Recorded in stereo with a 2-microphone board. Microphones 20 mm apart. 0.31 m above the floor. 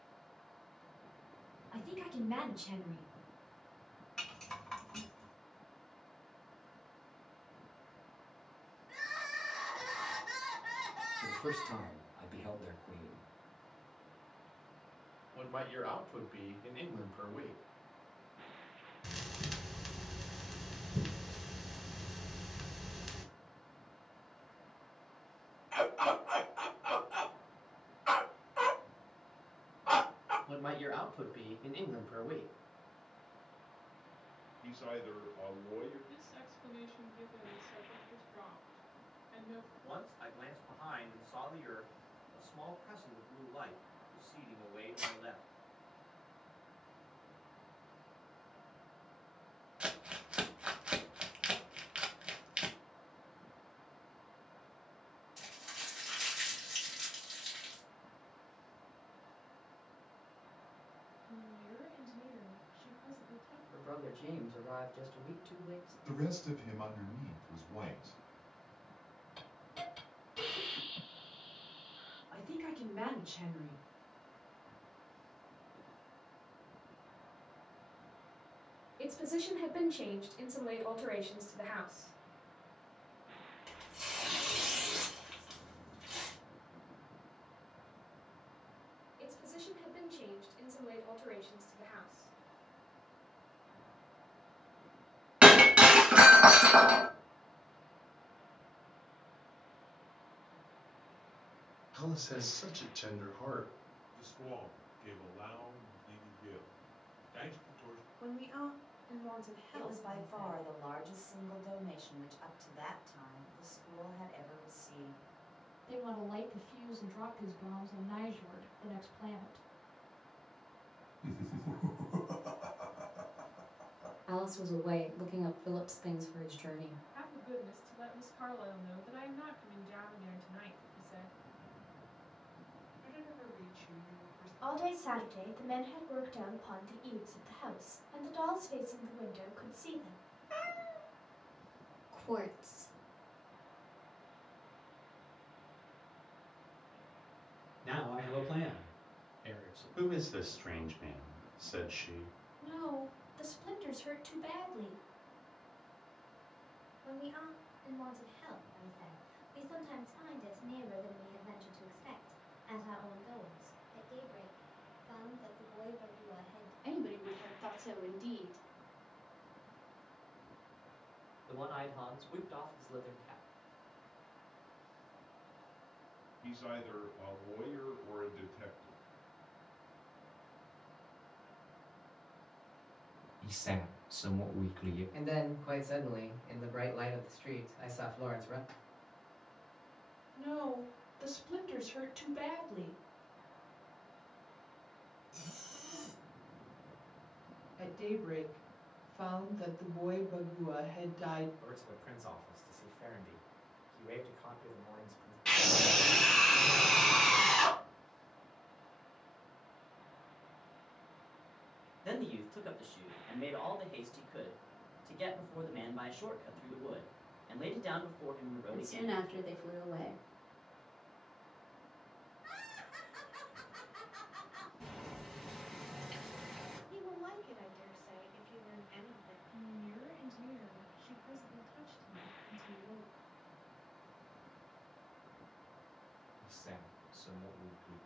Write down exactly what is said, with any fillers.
I think I can manage, Henry. For the first time, I beheld their queen. What might your output be in England per week? What might your output be in England per week? He's either a lawyer. This explanation given, the subject was dropped. And no. Once I glanced behind and saw the earth, a small crescent of blue light, receding away to my left. Nearer and nearer, she presently touched. Her brother James arrived just a week too late. The rest of him underneath was white. I think I can manage, Henry. Its position had been changed in some late alterations to the house. Its position had been changed in some late alterations to the house. Alice has such a tender heart. The squaw gave a loud, bleating yell. Thanks, Patorcia. When we are in want of help. It was by far the largest single donation which up to that time the school had ever received. They want to light the fuse and drop these bombs on Nyjord, the next planet. Alice was away looking up Philip's things for his journey. Have the goodness to let Miss Carlyle know that I am not coming down again tonight, he said. Did it ever reach you, you were... All day Saturday the men had worked down upon the eaves of the house, and the dolls facing the window could see them. Quartz. Now I have a plan. Erickson. Who is this strange man? Said she. No, the splinters hurt too badly. When we are in want of help, I said, we sometimes find it nearer than we had ventured to expect, at our own goals. At daybreak, found that the boy Bardua had... Anybody would have thought so, indeed. The one-eyed Hans whipped off his leather cap. He's either a lawyer or a detective. He sat, somewhat weakly. And then, quite suddenly, in the bright light of the street, I saw Florence run. No, the splinters hurt too badly. At daybreak, found that the boy Bagua had died. Over to the Prince office to see Ferrenby. He waved a copy of the morning's Prince. Then the youth took up the shoe and made all the haste he could to get before the man by a shortcut through the wood, and laid it down before him in the road and again. Soon after they flew away. He will like it, I dare say, if he learned anything. Nearer and nearer, she presently touched him, and he awoke. He sat, somewhat weakly.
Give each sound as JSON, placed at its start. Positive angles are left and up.
{"t": 1.7, "sound": "a woman speaking", "side_deg": -15, "distance_m": 1.1}
{"t": 4.2, "sound": "a rattle", "side_deg": 20, "distance_m": 1.0}
{"t": 8.9, "sound": "crying", "side_deg": -10, "distance_m": 0.7}
{"t": 11.2, "sound": "a man speaking", "side_deg": 45, "distance_m": 1.6}
{"t": 15.3, "sound": "a man speaking", "side_deg": 20, "distance_m": 0.9}
{"t": 19.0, "sound": "a thud", "side_deg": 10, "distance_m": 0.8}
{"t": 25.7, "sound": "a dog barking", "side_deg": 25, "distance_m": 1.3}
{"t": 30.5, "sound": "a man speaking", "side_deg": 40, "distance_m": 1.2}
{"t": 34.6, "sound": "a man speaking", "side_deg": 20, "distance_m": 1.2}
{"t": 36.1, "sound": "a woman speaking", "side_deg": 5, "distance_m": 0.9}
{"t": 39.8, "sound": "a man speaking", "side_deg": 20, "distance_m": 1.5}
{"t": 45.0, "sound": "a thud", "side_deg": -75, "distance_m": 1.0}
{"t": 49.8, "sound": "crumpling", "side_deg": -65, "distance_m": 0.5}
{"t": 55.4, "sound": "crumpling", "side_deg": -10, "distance_m": 1.6}
{"t": 61.2, "sound": "a woman speaking", "side_deg": 35, "distance_m": 1.7}
{"t": 63.7, "sound": "a man speaking", "side_deg": 25, "distance_m": 1.0}
{"t": 66.0, "sound": "a man speaking", "side_deg": 10, "distance_m": 1.5}
{"t": 69.4, "sound": "a hiss", "side_deg": 5, "distance_m": 1.6}
{"t": 72.3, "sound": "a woman speaking", "side_deg": -40, "distance_m": 1.3}
{"t": 79.0, "sound": "a woman speaking", "side_deg": -20, "distance_m": 1.3}
{"t": 83.7, "sound": "tearing paper", "side_deg": -25, "distance_m": 1.2}
{"t": 89.2, "sound": "a woman speaking", "side_deg": -5, "distance_m": 1.5}
{"t": 95.4, "sound": "breaking glass", "side_deg": -75, "distance_m": 0.8}
{"t": 101.9, "sound": "a man speaking", "side_deg": 10, "distance_m": 0.9}
{"t": 104.1, "sound": "a man speaking", "side_deg": 30, "distance_m": 1.1}
{"t": 108.2, "sound": "a woman speaking", "side_deg": 10, "distance_m": 1.0}
{"t": 109.7, "sound": "a woman speaking", "side_deg": 20, "distance_m": 1.2}
{"t": 115.9, "sound": "a woman speaking", "side_deg": -25, "distance_m": 1.7}
{"t": 121.2, "sound": "laughter", "side_deg": 20, "distance_m": 2.0}
{"t": 124.3, "sound": "a woman speaking", "side_deg": -20, "distance_m": 0.9}
{"t": 127.1, "sound": "a woman speaking", "side_deg": 10, "distance_m": 1.7}
{"t": 133.0, "sound": "a woman speaking", "side_deg": 20, "distance_m": 1.2}
{"t": 134.6, "sound": "a woman speaking", "side_deg": 25, "distance_m": 1.4}
{"t": 140.5, "sound": "a cat meowing", "side_deg": 55, "distance_m": 0.7}
{"t": 142.1, "sound": "a woman speaking", "side_deg": -15, "distance_m": 0.9}
{"t": 147.8, "sound": "a man speaking", "side_deg": 15, "distance_m": 1.2}
{"t": 150.0, "sound": "a man speaking", "side_deg": -40, "distance_m": 1.1}
{"t": 152.6, "sound": "a woman speaking", "side_deg": 30, "distance_m": 1.2}
{"t": 157.0, "sound": "a woman speaking", "side_deg": -35, "distance_m": 1.4}
{"t": 163.9, "sound": "a woman speaking", "side_deg": 5, "distance_m": 1.5}
{"t": 166.8, "sound": "a woman speaking", "side_deg": 0, "distance_m": 0.9}
{"t": 171.5, "sound": "a man speaking", "side_deg": 25, "distance_m": 1.0}
{"t": 176.4, "sound": "a man speaking", "side_deg": 0, "distance_m": 1.9}
{"t": 183.4, "sound": "a man speaking", "side_deg": 20, "distance_m": 1.8}
{"t": 185.1, "sound": "a man speaking", "side_deg": -5, "distance_m": 1.4}
{"t": 188.7, "sound": "a splash", "side_deg": 40, "distance_m": 1.9}
{"t": 190.4, "sound": "a woman speaking", "side_deg": -20, "distance_m": 1.0}
{"t": 195.3, "sound": "a zipper", "side_deg": -5, "distance_m": 1.0}
{"t": 197.8, "sound": "a woman speaking", "side_deg": -15, "distance_m": 1.1}
{"t": 201.6, "sound": "a man speaking", "side_deg": -25, "distance_m": 1.4}
{"t": 205.4, "sound": "a scream", "side_deg": 20, "distance_m": 0.9}
{"t": 212.0, "sound": "a man speaking", "side_deg": 0, "distance_m": 1.0}
{"t": 218.7, "sound": "a woman speaking", "side_deg": -10, "distance_m": 1.3}
{"t": 222.4, "sound": "laughter", "side_deg": 20, "distance_m": 1.2}
{"t": 224.8, "sound": "boiling", "side_deg": -5, "distance_m": 1.7}
{"t": 226.9, "sound": "a woman speaking", "side_deg": 40, "distance_m": 1.1}
{"t": 229.5, "sound": "a woman speaking", "side_deg": -15, "distance_m": 1.4}
{"t": 236.4, "sound": "a man speaking", "side_deg": 35, "distance_m": 1.5}